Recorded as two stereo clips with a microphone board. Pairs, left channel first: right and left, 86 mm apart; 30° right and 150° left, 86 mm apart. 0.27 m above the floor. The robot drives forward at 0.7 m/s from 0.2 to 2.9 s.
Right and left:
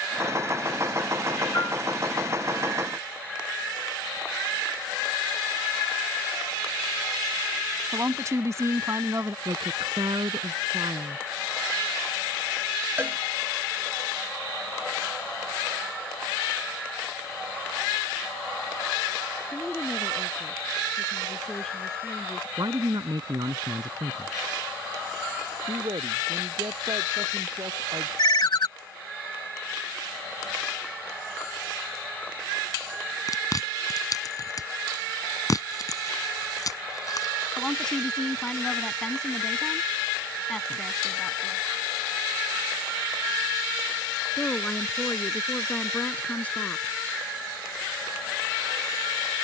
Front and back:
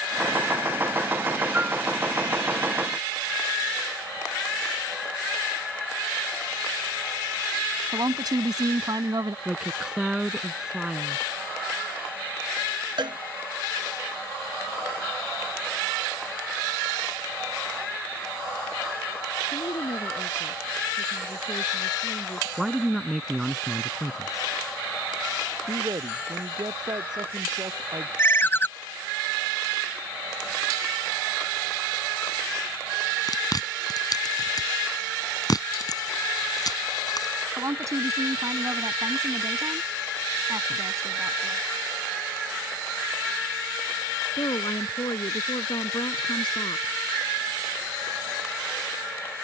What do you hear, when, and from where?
1.5 s a piano: 145° right
7.9 s a woman speaking: 135° left
9.4 s a woman speaking: 70° left
13.0 s a cowbell: 155° left
19.5 s a woman speaking: 5° right
22.6 s a man speaking: 65° left
25.7 s a man speaking: 115° left
28.2 s a ringtone: 85° right
33.3 s chewing: 55° right
37.6 s a woman speaking: 170° right
44.4 s a woman speaking: 20° right